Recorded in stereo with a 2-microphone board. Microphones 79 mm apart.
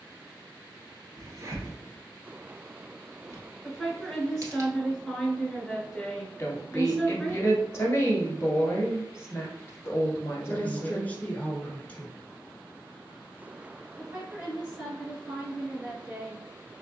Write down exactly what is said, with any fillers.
The piper and his son had a fine dinner that day, "Don't and be so great impudent to me, boy," snapped the old miser Let us angrily. stretch the hour or two. The piper and his son had a fine dinner that day,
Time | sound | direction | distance
1.2 | a crack | 45° right (ahead or behind) | 1.4 m
3.6 | a woman speaking | 5° left (ahead or behind) | 1.4 m
6.4 | a woman speaking | 30° left (ahead or behind) | 1.5 m
10.5 | a woman speaking | 20° left (ahead or behind) | 1.1 m
14.0 | a woman speaking | 10° right (ahead or behind) | 1.6 m